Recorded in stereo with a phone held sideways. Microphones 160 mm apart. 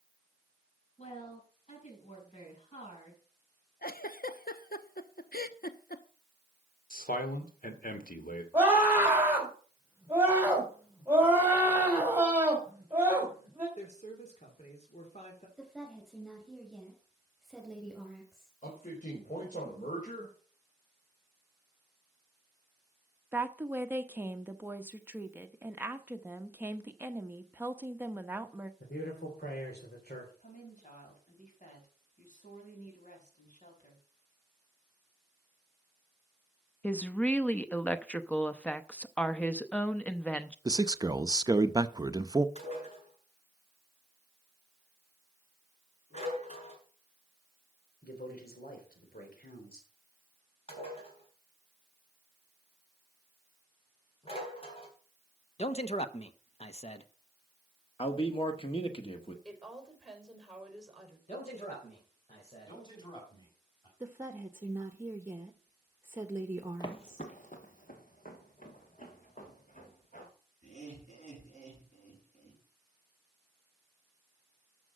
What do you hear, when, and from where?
1.0 s a woman speaking: 40° left (ahead or behind), 6 m
3.8 s a giggle: 65° left (ahead or behind), 0.9 m
6.9 s a man speaking: 60° left (ahead or behind), 1.9 m
8.5 s a scream: 10° right (ahead or behind), 3.5 m
13.8 s a woman speaking: 45° left (ahead or behind), 2.5 m
15.6 s a woman speaking: centre (ahead or behind), 4.5 m
18.6 s a man speaking: 50° left (ahead or behind), 4 m
23.3 s a woman speaking: 10° right (ahead or behind), 1.0 m
28.8 s a man speaking: 75° left (ahead or behind), 3.5 m
30.4 s a woman speaking: 50° left (ahead or behind), 5.5 m
36.8 s a woman speaking: 10° left (ahead or behind), 0.7 m
40.6 s a man speaking: 25° right (ahead or behind), 0.6 m
42.5 s dishes clattering: 45° left (ahead or behind), 7 m
48.0 s a man speaking: 65° left (ahead or behind), 3.5 m
50.7 s dishes clattering: 40° left (ahead or behind), 3.5 m
55.6 s a man speaking: 40° left (ahead or behind), 0.9 m
58.0 s a man speaking: 35° left (ahead or behind), 1.6 m
59.5 s a woman speaking: 5° right (ahead or behind), 4 m
61.3 s a man speaking: 45° left (ahead or behind), 3.5 m
62.7 s a man speaking: 30° left (ahead or behind), 6.5 m
64.0 s a woman speaking: 15° right (ahead or behind), 1.1 m
66.8 s footsteps: 25° left (ahead or behind), 0.9 m; by 70.3 s 55° left (ahead or behind), 4.5 m
70.6 s laughter: 50° left (ahead or behind), 7.5 m